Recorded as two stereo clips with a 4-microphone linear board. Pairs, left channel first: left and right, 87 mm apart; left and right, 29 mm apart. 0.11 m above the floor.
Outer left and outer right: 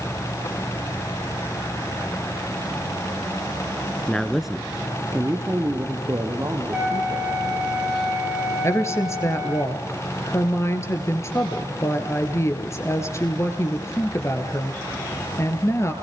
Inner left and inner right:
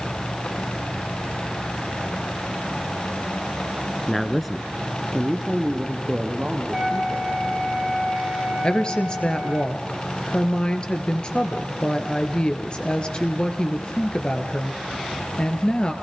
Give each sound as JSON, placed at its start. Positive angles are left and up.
{"t": 4.1, "sound": "a woman speaking", "side_deg": 15, "distance_m": 1.1}
{"t": 6.7, "sound": "a flute", "side_deg": -10, "distance_m": 8.5}
{"t": 8.6, "sound": "a woman speaking", "side_deg": 35, "distance_m": 2.5}